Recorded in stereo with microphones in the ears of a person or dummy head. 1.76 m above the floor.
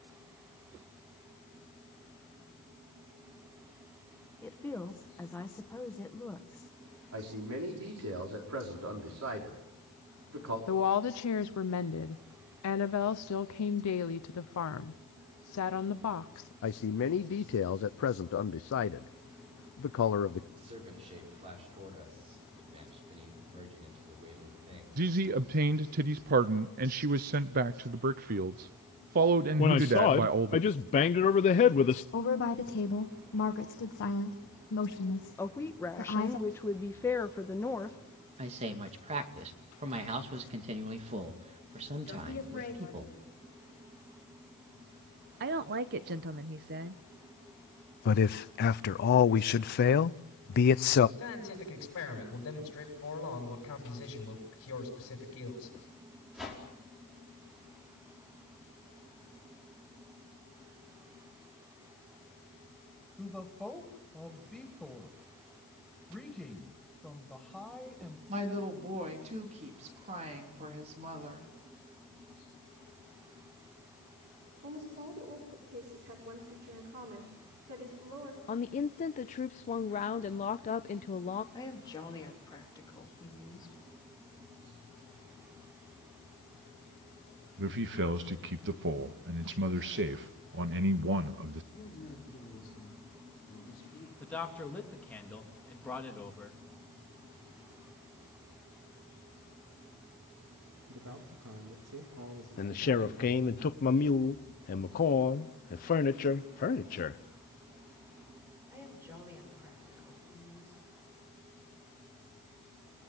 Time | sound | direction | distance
4.4 | a woman speaking | 10° left (ahead or behind) | 1.3 m
7.1 | a man speaking | 85° right | 5 m
10.7 | a woman speaking | 80° left | 0.9 m
16.6 | a man speaking | 65° left (ahead or behind) | 0.6 m
20.6 | a man speaking | 30° right (ahead or behind) | 5.5 m
25.0 | a man speaking | 45° right (ahead or behind) | 0.7 m
29.6 | a man speaking | 35° left (ahead or behind) | 0.5 m
32.1 | a woman speaking | 60° left (ahead or behind) | 1.5 m
35.4 | a woman speaking | 10° left (ahead or behind) | 1.1 m
38.4 | a man speaking | 35° right (ahead or behind) | 2.5 m
42.1 | a woman speaking | 50° left (ahead or behind) | 5 m
45.4 | a woman speaking | 50° right (ahead or behind) | 0.9 m
48.0 | a man speaking | 50° left (ahead or behind) | 0.6 m
51.2 | a man speaking | 70° left (ahead or behind) | 8 m
56.4 | a whoosh | centre (ahead or behind) | 5 m
63.2 | a woman speaking | 5° right (ahead or behind) | 2.5 m
68.3 | a woman speaking | 35° right (ahead or behind) | 4 m
74.6 | a woman speaking | 55° right (ahead or behind) | 4.5 m
78.5 | a woman speaking | 35° left (ahead or behind) | 0.7 m
81.5 | a woman speaking | 25° left (ahead or behind) | 4 m
87.6 | a man speaking | 60° right (ahead or behind) | 1.3 m
91.7 | a man speaking | 25° left (ahead or behind) | 5 m
94.2 | a man speaking | 10° left (ahead or behind) | 3 m
100.9 | a man speaking | 70° right (ahead or behind) | 3 m
102.6 | a man speaking | 45° left (ahead or behind) | 1.1 m
108.7 | a woman speaking | 10° right (ahead or behind) | 7 m